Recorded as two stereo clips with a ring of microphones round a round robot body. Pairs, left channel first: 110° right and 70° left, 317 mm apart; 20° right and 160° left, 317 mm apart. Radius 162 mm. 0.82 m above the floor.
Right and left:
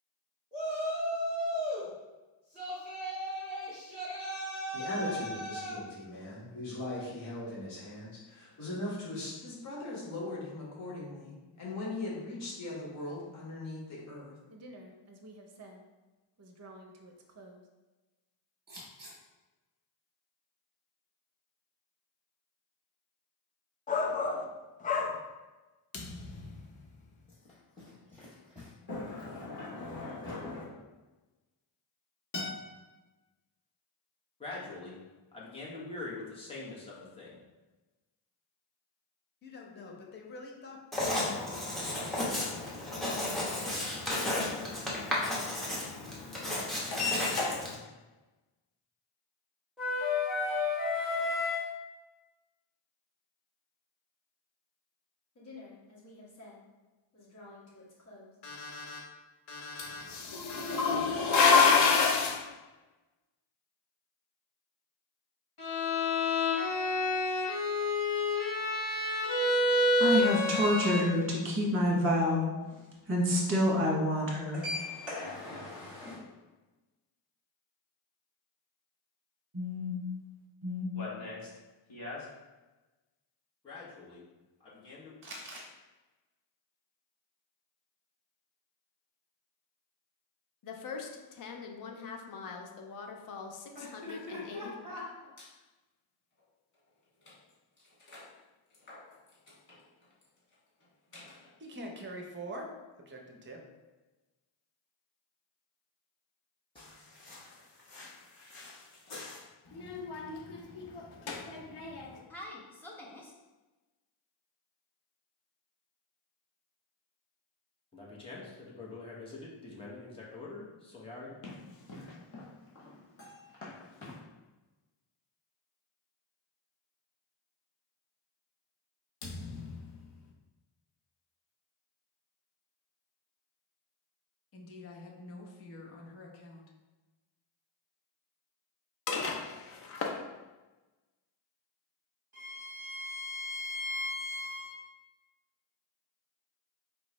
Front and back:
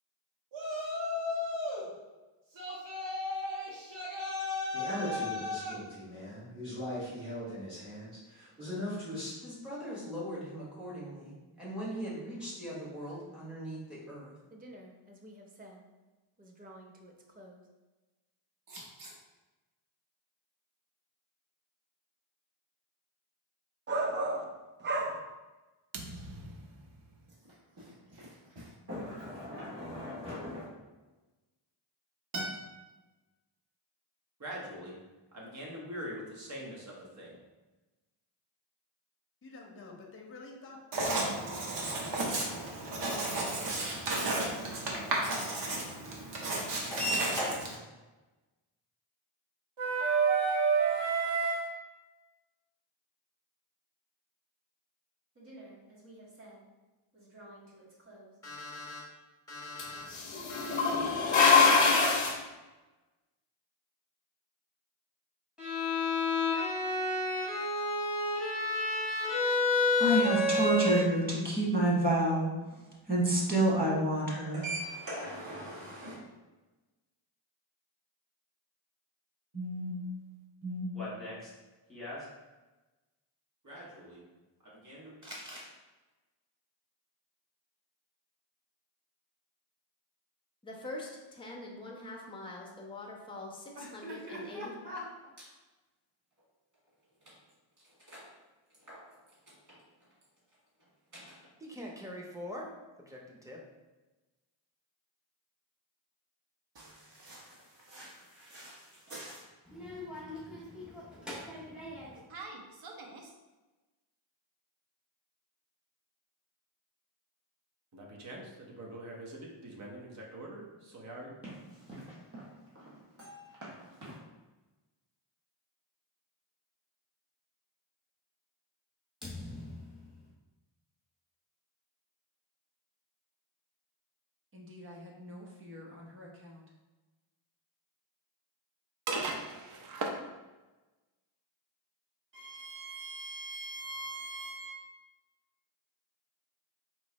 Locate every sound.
0.5 s a shout: 170° left, 1.4 m
4.7 s a man speaking: 130° right, 1.7 m
9.4 s a woman speaking: 115° right, 1.4 m
14.5 s a woman speaking: 100° left, 0.7 m
18.7 s scissors: 130° left, 1.4 m
23.9 s a shout: 165° right, 0.5 m
25.9 s a thud: straight behind, 0.5 m
27.3 s running footsteps: 175° right, 1.8 m; by 28.8 s 150° left, 1.7 m
28.9 s a sliding door: 170° right, 2 m
32.3 s a guitar: 175° right, 1.3 m
34.4 s a man speaking: straight behind, 1.2 m
39.4 s a man speaking: 60° right, 0.8 m
40.9 s writing: 160° left, 1.0 m
46.9 s a sliding door: 105° right, 1.4 m
49.8 s a flute: 155° left, 1.0 m
55.4 s a woman speaking: 155° right, 1.8 m
58.4 s an alarm clock: 105° right, 1.1 m
59.8 s a toilet flushing: 85° right, 0.8 m
65.6 s a violin: 115° right, 1.8 m
70.0 s a woman speaking: 105° left, 1.2 m
74.5 s a sliding door: 155° left, 1.7 m
79.5 s a phone buzzing: 115° left, 0.9 m
80.9 s a man speaking: 110° right, 2 m
83.6 s a man speaking: 175° left, 1.8 m
85.2 s crumpling: 90° left, 0.7 m
90.6 s a woman speaking: 95° right, 0.8 m
93.8 s laughter: 140° left, 1.4 m
95.4 s a squeak: 165° right, 1.6 m
101.6 s a man speaking: 85° left, 0.6 m
106.8 s footsteps: 175° left, 1.4 m; by 109.5 s 150° right, 2.5 m
109.7 s a child speaking: 115° right, 1.0 m
112.3 s a woman speaking: 165° left, 0.8 m
117.9 s a man speaking: 175° left, 0.8 m
121.4 s running footsteps: 120° right, 1.3 m; by 124.2 s straight behind, 1.8 m
123.2 s a bell: 175° right, 1.9 m
129.2 s a thud: 115° right, 1.6 m
134.5 s a woman speaking: 155° right, 0.9 m
139.1 s dishes clattering: 165° right, 0.6 m
142.3 s a violin: 125° left, 1.3 m